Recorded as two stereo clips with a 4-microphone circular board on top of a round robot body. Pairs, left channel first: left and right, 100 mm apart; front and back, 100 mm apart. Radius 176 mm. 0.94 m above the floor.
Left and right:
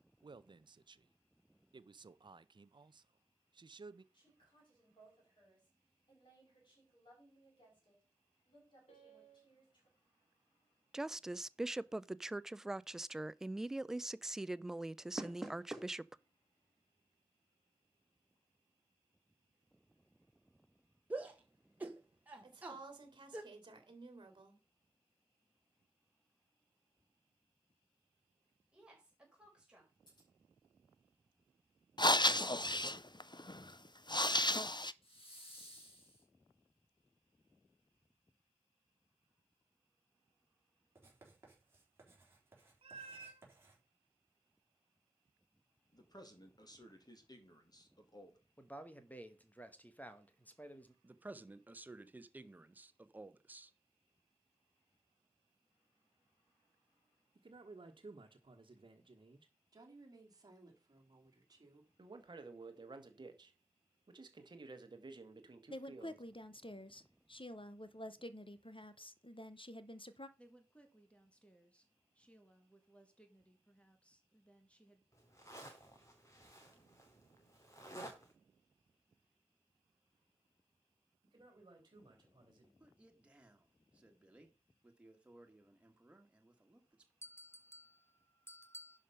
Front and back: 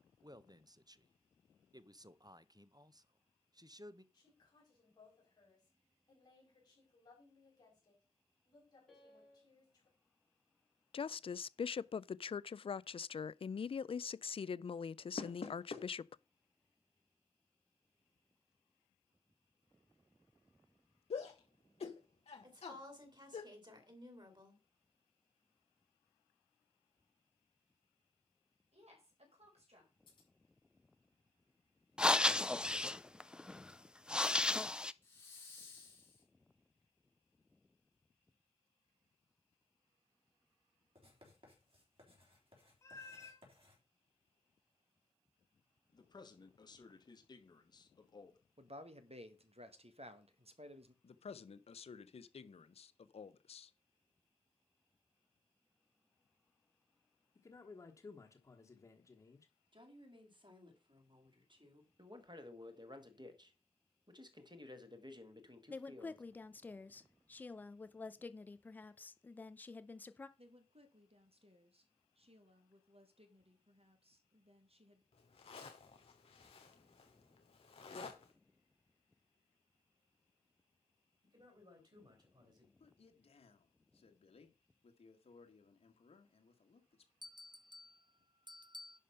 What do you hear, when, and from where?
0.2 s a man speaking: 130° right, 0.7 m
4.1 s a woman speaking: 50° left, 6 m
8.9 s a piano: 85° left, 3.5 m
10.9 s a woman speaking: 5° right, 0.5 m
15.2 s knocking: straight ahead, 1.7 m
21.1 s a shout: 15° right, 0.9 m
22.4 s a woman speaking: 135° right, 2.5 m
28.7 s a woman speaking: 170° right, 4.5 m
30.1 s scissors: 45° left, 5 m
32.0 s breathing: 100° left, 0.6 m
35.0 s a hiss: 65° left, 4 m
41.0 s writing: 155° right, 3.5 m
42.8 s a cat meowing: 60° right, 0.6 m
45.9 s a man speaking: 45° left, 2 m
48.6 s a man speaking: 165° left, 1.2 m
51.0 s a man speaking: 15° right, 0.8 m
57.4 s a man speaking: 55° right, 1.3 m
59.7 s a woman speaking: 140° right, 2.5 m
62.0 s a man speaking: 135° right, 1.4 m
65.7 s a woman speaking: 70° left, 1.0 m
70.4 s a woman speaking: 170° left, 2.0 m
75.1 s a zipper: 30° left, 0.8 m
81.2 s a man speaking: 140° right, 3.5 m
82.8 s a man speaking: 10° right, 1.9 m
87.2 s a bell: 150° left, 0.7 m